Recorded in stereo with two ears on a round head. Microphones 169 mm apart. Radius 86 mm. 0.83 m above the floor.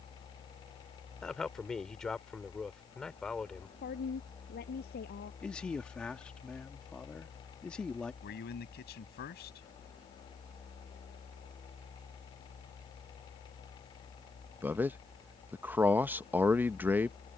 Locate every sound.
1.2 s a man speaking: 5° left (ahead or behind)
3.8 s a woman speaking: 55° left (ahead or behind)
5.4 s a man speaking: 5° left (ahead or behind)
8.2 s a man speaking: 55° left (ahead or behind)
14.6 s a man speaking: 10° right (ahead or behind)